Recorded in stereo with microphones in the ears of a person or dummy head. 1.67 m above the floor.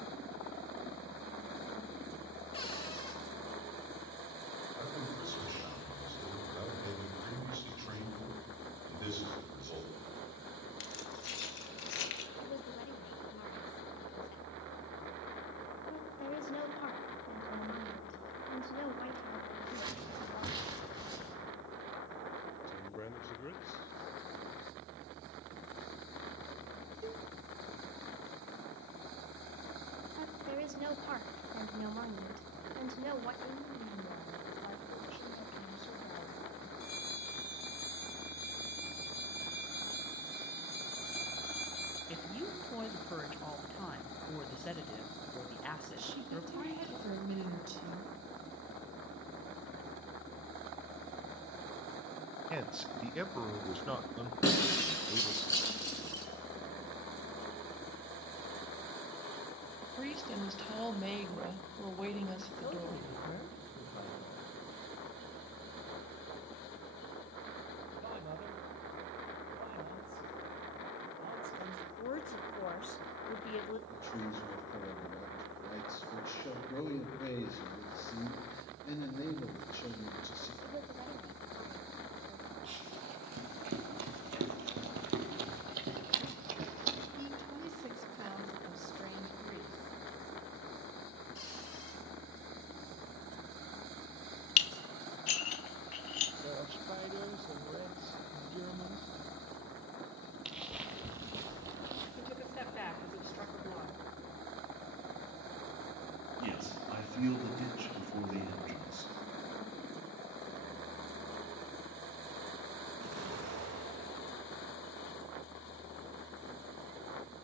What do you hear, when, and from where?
2.5 s a cupboard door: 25° left (ahead or behind), 2 m
4.8 s a man speaking: 20° right (ahead or behind), 6.5 m
10.8 s keys jangling: 65° left (ahead or behind), 1.5 m
12.4 s a woman speaking: 75° left (ahead or behind), 1.1 m
15.9 s a woman speaking: 40° left (ahead or behind), 2.5 m
19.6 s scissors: 25° right (ahead or behind), 3.5 m
22.7 s a man speaking: 20° left (ahead or behind), 1.2 m
27.0 s a cowbell: 15° right (ahead or behind), 0.8 m
30.2 s a woman speaking: 40° right (ahead or behind), 1.2 m
33.4 s a woman speaking: 35° left (ahead or behind), 1.3 m
36.8 s a bell: 50° left (ahead or behind), 5 m
42.1 s a woman speaking: 10° left (ahead or behind), 1.2 m
46.0 s a woman speaking: 75° right (ahead or behind), 1.8 m
52.5 s a man speaking: 5° right (ahead or behind), 1.0 m
54.4 s breaking glass: 15° left (ahead or behind), 5.5 m
59.8 s a woman speaking: centre (ahead or behind), 2.0 m
62.6 s a man speaking: 35° left (ahead or behind), 2 m
67.9 s a man speaking: 40° right (ahead or behind), 1.7 m
72.0 s a woman speaking: 40° left (ahead or behind), 0.9 m
73.9 s a man speaking: 25° left (ahead or behind), 2.5 m
80.6 s a woman speaking: 25° right (ahead or behind), 0.9 m
82.6 s running footsteps: 30° right (ahead or behind), 3.5 m; by 87.1 s 40° right (ahead or behind), 4 m
87.2 s a woman speaking: 15° right (ahead or behind), 3.5 m
91.3 s a cupboard door: 85° left, 9.5 m
94.6 s dishes clattering: 40° left (ahead or behind), 0.9 m
96.4 s a woman speaking: 25° right (ahead or behind), 0.7 m
100.5 s footsteps: centre (ahead or behind), 1.9 m; by 102.1 s 20° right (ahead or behind), 2.5 m
102.2 s a woman speaking: 20° left (ahead or behind), 4.5 m
106.4 s a man speaking: 60° right (ahead or behind), 3 m
113.0 s an explosion: 60° right (ahead or behind), 2.5 m